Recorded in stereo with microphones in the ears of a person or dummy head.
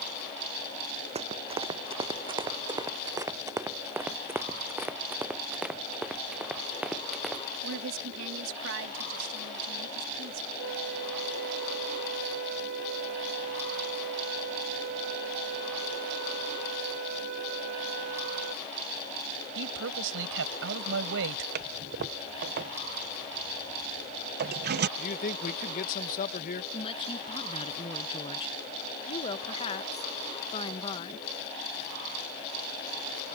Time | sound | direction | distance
1.1 | running footsteps | 25° right (ahead or behind) | ?
7.6 | a woman speaking | 70° right (ahead or behind) | ?
10.6 | a flute | 55° right (ahead or behind) | ?
19.6 | a woman speaking | 70° right (ahead or behind) | ?
21.6 | a toilet flushing | 50° right (ahead or behind) | ?
25.0 | a man speaking | 45° left (ahead or behind) | ?
26.7 | a woman speaking | 25° left (ahead or behind) | ?
29.1 | a woman speaking | 35° left (ahead or behind) | ?